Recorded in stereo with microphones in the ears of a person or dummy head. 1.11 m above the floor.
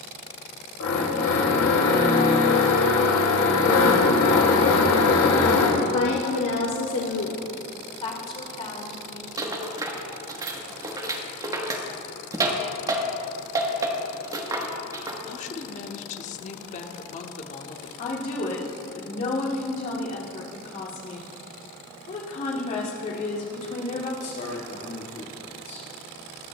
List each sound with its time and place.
0.8 s a drill: 75° left (ahead or behind), 2 m
5.8 s a woman speaking: 70° left (ahead or behind), 1.4 m
7.9 s a woman speaking: 30° left (ahead or behind), 2 m
9.4 s a rattle: 20° right (ahead or behind), 1.1 m
15.3 s a woman speaking: 35° left (ahead or behind), 1.1 m
18.0 s a woman speaking: 50° left (ahead or behind), 2 m
24.2 s a man speaking: 50° left (ahead or behind), 3.5 m